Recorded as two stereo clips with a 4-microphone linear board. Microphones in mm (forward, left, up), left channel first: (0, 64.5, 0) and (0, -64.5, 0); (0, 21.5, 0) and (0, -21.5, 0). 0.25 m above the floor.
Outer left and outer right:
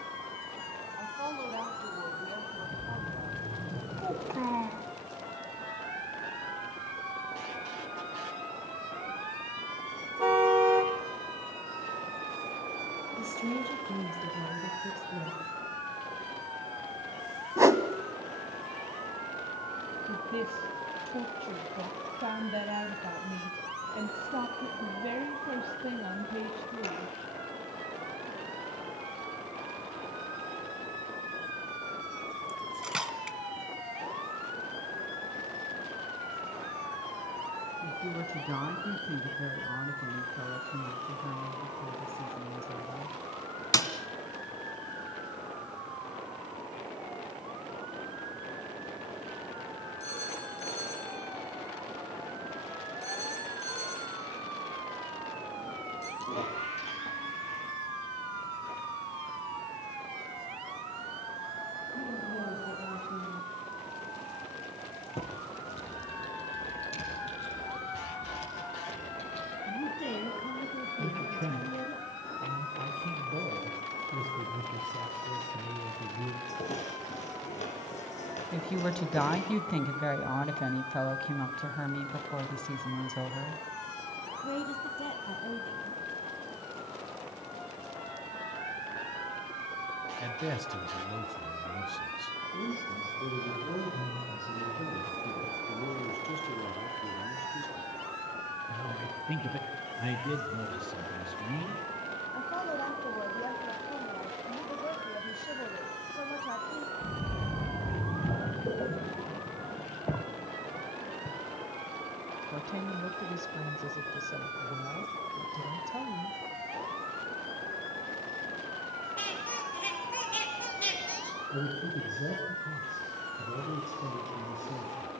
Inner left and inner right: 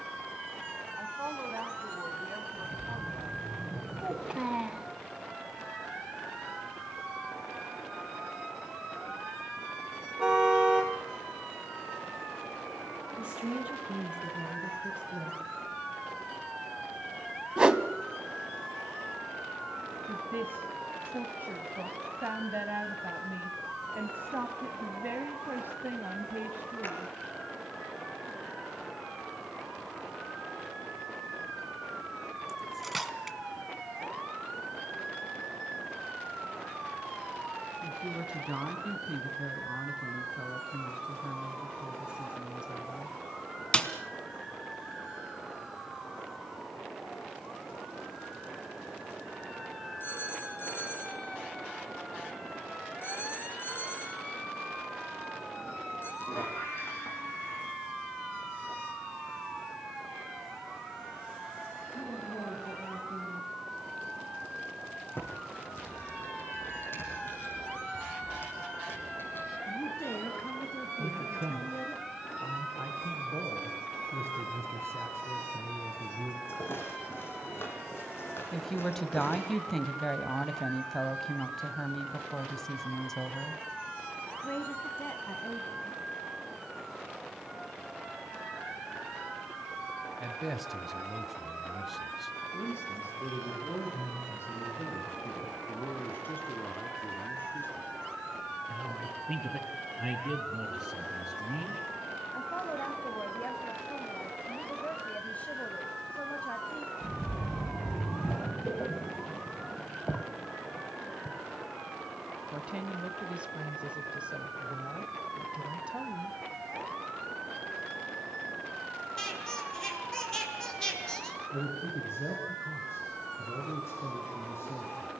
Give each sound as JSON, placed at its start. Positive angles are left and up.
{"t": 1.0, "sound": "a woman speaking", "side_deg": -40, "distance_m": 1.9}
{"t": 2.5, "sound": "a splash", "side_deg": -40, "distance_m": 4.0}
{"t": 4.0, "sound": "a child speaking", "side_deg": -20, "distance_m": 1.4}
{"t": 10.2, "sound": "a car horn", "side_deg": -15, "distance_m": 5.0}
{"t": 13.2, "sound": "a woman speaking", "side_deg": -20, "distance_m": 7.0}
{"t": 17.6, "sound": "a whoosh", "side_deg": -25, "distance_m": 1.1}
{"t": 20.1, "sound": "a woman speaking", "side_deg": -50, "distance_m": 1.3}
{"t": 26.8, "sound": "a clap", "side_deg": 50, "distance_m": 4.5}
{"t": 32.5, "sound": "cutlery clinking", "side_deg": -5, "distance_m": 1.4}
{"t": 37.8, "sound": "a woman speaking", "side_deg": -20, "distance_m": 2.5}
{"t": 43.7, "sound": "a snare drum", "side_deg": 30, "distance_m": 1.6}
{"t": 50.0, "sound": "a phone ringing", "side_deg": 50, "distance_m": 6.0}
{"t": 56.2, "sound": "a squeak", "side_deg": 55, "distance_m": 7.0}
{"t": 61.9, "sound": "a woman speaking", "side_deg": 75, "distance_m": 6.0}
{"t": 65.2, "sound": "typing on a keyboard", "side_deg": 55, "distance_m": 7.0}
{"t": 69.7, "sound": "a man speaking", "side_deg": 65, "distance_m": 3.0}
{"t": 71.0, "sound": "a man speaking", "side_deg": -55, "distance_m": 3.5}
{"t": 76.5, "sound": "a rattle", "side_deg": 65, "distance_m": 5.0}
{"t": 78.5, "sound": "a woman speaking", "side_deg": 5, "distance_m": 1.4}
{"t": 84.4, "sound": "a woman speaking", "side_deg": 50, "distance_m": 1.6}
{"t": 90.2, "sound": "a man speaking", "side_deg": 0, "distance_m": 1.3}
{"t": 92.5, "sound": "a man speaking", "side_deg": 70, "distance_m": 8.0}
{"t": 95.7, "sound": "a man speaking", "side_deg": 55, "distance_m": 3.0}
{"t": 98.7, "sound": "a man speaking", "side_deg": -10, "distance_m": 5.5}
{"t": 102.3, "sound": "a woman speaking", "side_deg": 35, "distance_m": 1.4}
{"t": 107.0, "sound": "a splash", "side_deg": 30, "distance_m": 2.0}
{"t": 112.5, "sound": "a woman speaking", "side_deg": -25, "distance_m": 1.0}
{"t": 119.2, "sound": "a squeak", "side_deg": 10, "distance_m": 3.0}
{"t": 121.5, "sound": "a man speaking", "side_deg": 70, "distance_m": 4.0}